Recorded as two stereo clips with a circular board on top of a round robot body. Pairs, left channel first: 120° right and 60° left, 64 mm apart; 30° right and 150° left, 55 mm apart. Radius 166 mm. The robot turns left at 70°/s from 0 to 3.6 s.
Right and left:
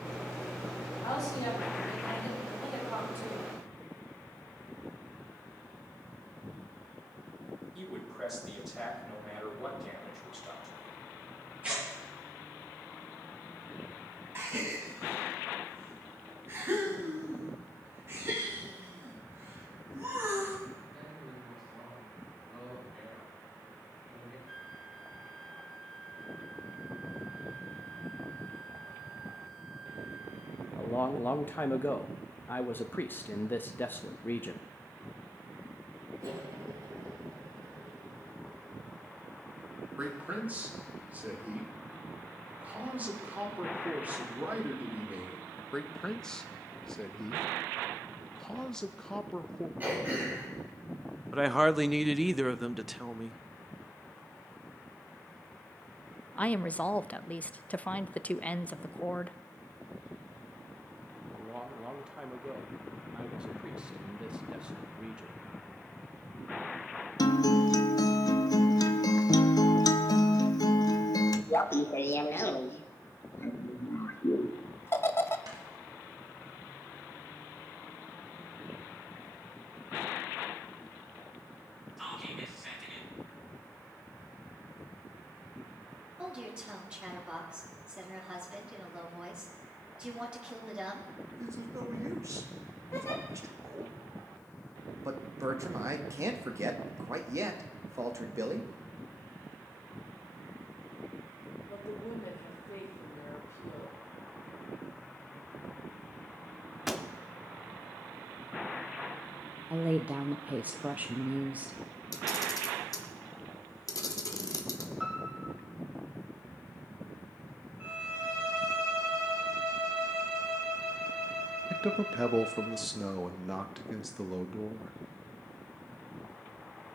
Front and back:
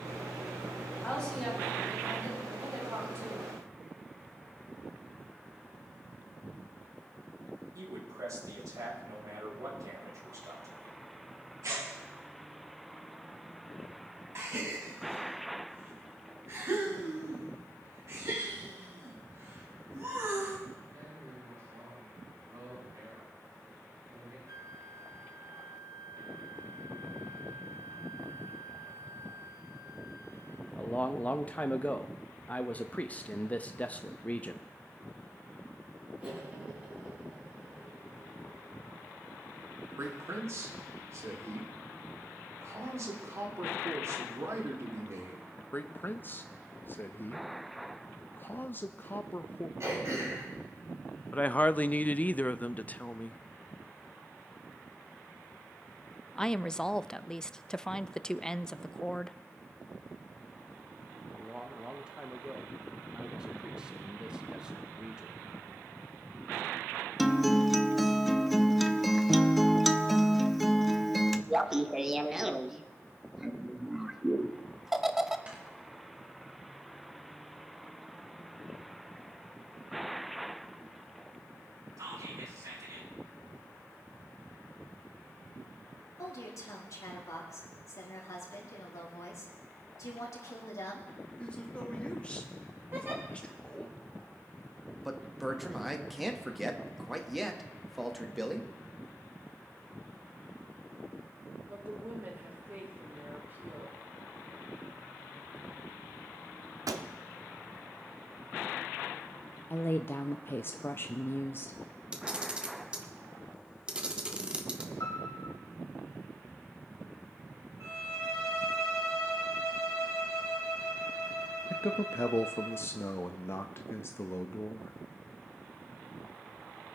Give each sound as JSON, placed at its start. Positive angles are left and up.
{"t": 1.0, "sound": "a woman speaking", "azimuth_deg": -95, "distance_m": 7.5}
{"t": 7.8, "sound": "a man speaking", "azimuth_deg": 145, "distance_m": 4.5}
{"t": 11.6, "sound": "tearing paper", "azimuth_deg": 130, "distance_m": 6.5}
{"t": 14.3, "sound": "a gasp", "azimuth_deg": 110, "distance_m": 3.0}
{"t": 20.9, "sound": "a man speaking", "azimuth_deg": 150, "distance_m": 7.0}
{"t": 24.5, "sound": "a flute", "azimuth_deg": 150, "distance_m": 1.7}
{"t": 30.8, "sound": "a man speaking", "azimuth_deg": -80, "distance_m": 0.8}
{"t": 36.2, "sound": "cutlery clinking", "azimuth_deg": 90, "distance_m": 6.5}
{"t": 40.0, "sound": "a man speaking", "azimuth_deg": 125, "distance_m": 3.0}
{"t": 45.7, "sound": "a man speaking", "azimuth_deg": -45, "distance_m": 0.7}
{"t": 49.8, "sound": "throat clearing", "azimuth_deg": 120, "distance_m": 6.0}
{"t": 51.3, "sound": "a woman speaking", "azimuth_deg": -25, "distance_m": 0.6}
{"t": 56.4, "sound": "a woman speaking", "azimuth_deg": -90, "distance_m": 0.6}
{"t": 61.3, "sound": "a man speaking", "azimuth_deg": 105, "distance_m": 1.1}
{"t": 67.2, "sound": "a guitar", "azimuth_deg": -120, "distance_m": 0.8}
{"t": 71.5, "sound": "laughter", "azimuth_deg": -130, "distance_m": 1.4}
{"t": 75.5, "sound": "snoring", "azimuth_deg": 80, "distance_m": 2.0}
{"t": 82.0, "sound": "whispering", "azimuth_deg": 145, "distance_m": 4.0}
{"t": 86.2, "sound": "a woman speaking", "azimuth_deg": -15, "distance_m": 4.5}
{"t": 91.4, "sound": "a man speaking", "azimuth_deg": 35, "distance_m": 2.0}
{"t": 92.9, "sound": "a giggle", "azimuth_deg": -165, "distance_m": 4.5}
{"t": 95.0, "sound": "a man speaking", "azimuth_deg": 60, "distance_m": 1.6}
{"t": 101.7, "sound": "a woman speaking", "azimuth_deg": -160, "distance_m": 4.0}
{"t": 106.9, "sound": "a pop", "azimuth_deg": 145, "distance_m": 0.7}
{"t": 109.7, "sound": "a woman speaking", "azimuth_deg": 0, "distance_m": 0.7}
{"t": 112.1, "sound": "a camera shutter", "azimuth_deg": -140, "distance_m": 1.6}
{"t": 115.0, "sound": "a piano", "azimuth_deg": -15, "distance_m": 3.0}
{"t": 117.8, "sound": "a violin", "azimuth_deg": 125, "distance_m": 6.0}
{"t": 121.7, "sound": "a man speaking", "azimuth_deg": -25, "distance_m": 0.8}